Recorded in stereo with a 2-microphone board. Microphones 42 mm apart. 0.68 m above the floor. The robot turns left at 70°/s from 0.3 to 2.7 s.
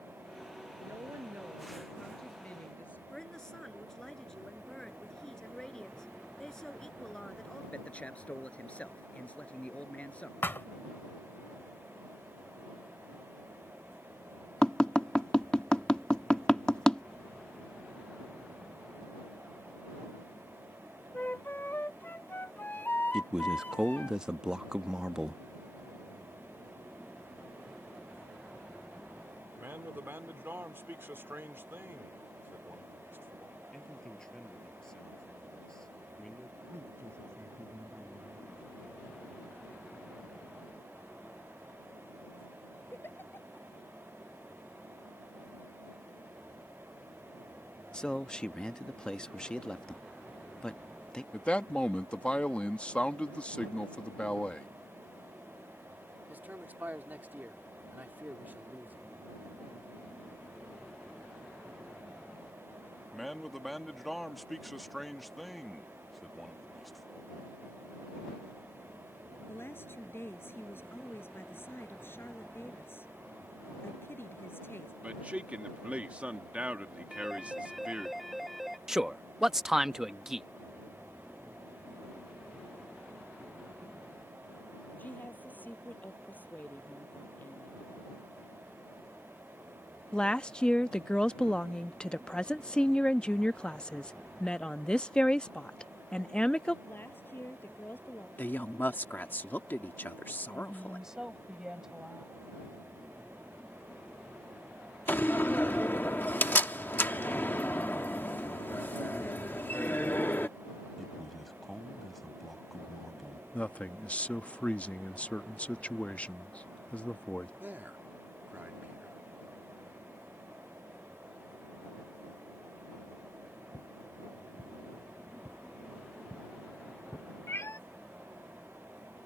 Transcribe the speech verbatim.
No one knows where conscious meaning is. Or in the sun, which lighted you and burned with heat and radiance. They so equal are that all... Bet the chap stole it himself, hence letting the old man suffer. It was as cold as a block of marble. The man with the bandaged arm speaks a strange thing, said one. Everything trembled at the sound of her voice. Window. So she ran to the place where she had left them. But they... At that moment, the violin sounded the signal for the ballet. His term expires next year, and I fear we shall lose him. The man with the bandaged arm speaks a strange thing, said one of the beast folk. The last two days he was always by the side of Charlotte Davis. I pitied his taste. But shaking the place undoubtedly carries the spirit. Sure. What's time to a geek? She has the secret of persuading him from anything. Last year, the girls belonging to the present senior and junior classes met on this very spot. An amicable... Last year, the girls belonging... The young muskrats looked at each other sorrowfully. Himself began to laugh. Nothing is so freezing in certain situations as the voice. There, cried Peter.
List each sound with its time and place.
0.8 s a woman speaking: 95° right; by 3.0 s 135° left
3.1 s a woman speaking: 20° left (ahead or behind)
7.7 s a man speaking: 35° left (ahead or behind)
10.4 s a thud: 60° left (ahead or behind)
14.6 s tapping: 20° left (ahead or behind)
21.1 s a flute: 50° left (ahead or behind)
23.1 s a man speaking: 15° right (ahead or behind)
29.6 s a man speaking: 60° right (ahead or behind)
33.7 s a man speaking: 10° left (ahead or behind)
36.7 s a man speaking: 75° right (ahead or behind)
42.9 s a giggle: 55° left (ahead or behind)
47.9 s a man speaking: 20° left (ahead or behind)
51.3 s a man speaking: 25° left (ahead or behind)
56.3 s a man speaking: 50° right (ahead or behind)
63.1 s a man speaking: centre (ahead or behind)
69.5 s a woman speaking: 65° left (ahead or behind)
75.0 s a man speaking: 30° right (ahead or behind)
77.1 s a phone ringing: 5° left (ahead or behind)
78.9 s a man speaking: 10° right (ahead or behind)
85.0 s a woman speaking: 45° left (ahead or behind)
90.1 s a woman speaking: 20° left (ahead or behind)
96.8 s a woman speaking: 55° left (ahead or behind)
98.4 s a woman speaking: 45° left (ahead or behind)
100.5 s a woman speaking: 15° right (ahead or behind)
105.1 s a door slam: 50° left (ahead or behind)
111.0 s a man speaking: centre (ahead or behind)
113.5 s a man speaking: 30° left (ahead or behind)
117.6 s a man speaking: 50° right (ahead or behind)
123.7 s footsteps: 85° left
127.5 s a cat meowing: 85° left